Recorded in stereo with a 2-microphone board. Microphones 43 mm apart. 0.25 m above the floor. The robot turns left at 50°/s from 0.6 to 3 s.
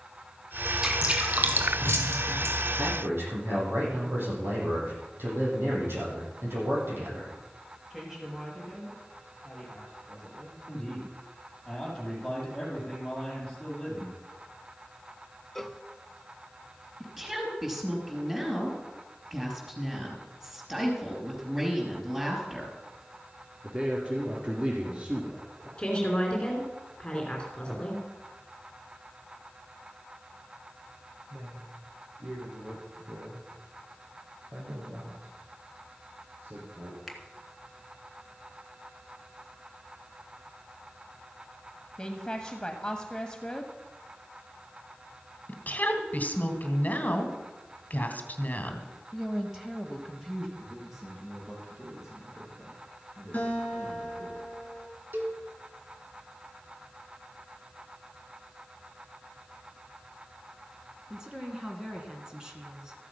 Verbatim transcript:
Factories compel great numbers of laborers to live near each other and to work together. Change their mind again? How do you know? Does it really? I ought to reply to everything while I am still living. You can't be smoking now, gasped Nan, stifled with rain and laughter. A day or two after leaving Sula. Changed your mind again? Patty asked pleasantly. Many years of work together. I know that, said Paul. Manufactured by Oscar S. Road? You can't be smoking now, gasped Nan. We are in terrible confusion witnessing more what it is and what it is. Considering how very handsome she is,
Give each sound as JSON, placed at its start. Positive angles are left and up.
{"t": 0.8, "sound": "dripping", "side_deg": -15, "distance_m": 2.0}
{"t": 2.8, "sound": "a man speaking", "side_deg": -75, "distance_m": 8.5}
{"t": 7.9, "sound": "a woman speaking", "side_deg": -5, "distance_m": 6.5}
{"t": 10.7, "sound": "a man speaking", "side_deg": 5, "distance_m": 8.0}
{"t": 15.6, "sound": "a cowbell", "side_deg": 5, "distance_m": 0.7}
{"t": 17.0, "sound": "a woman speaking", "side_deg": -15, "distance_m": 4.5}
{"t": 23.6, "sound": "a man speaking", "side_deg": -30, "distance_m": 3.5}
{"t": 25.8, "sound": "a woman speaking", "side_deg": 25, "distance_m": 3.0}
{"t": 31.3, "sound": "a man speaking", "side_deg": -75, "distance_m": 6.0}
{"t": 37.1, "sound": "a finger snap", "side_deg": 5, "distance_m": 1.8}
{"t": 42.0, "sound": "a woman speaking", "side_deg": 20, "distance_m": 1.2}
{"t": 45.5, "sound": "a woman speaking", "side_deg": 45, "distance_m": 1.6}
{"t": 49.1, "sound": "a woman speaking", "side_deg": -5, "distance_m": 1.3}
{"t": 50.6, "sound": "a man speaking", "side_deg": -10, "distance_m": 8.0}
{"t": 53.3, "sound": "a guitar", "side_deg": 35, "distance_m": 3.5}
{"t": 55.1, "sound": "a cowbell", "side_deg": -60, "distance_m": 2.5}
{"t": 61.1, "sound": "a woman speaking", "side_deg": -15, "distance_m": 2.5}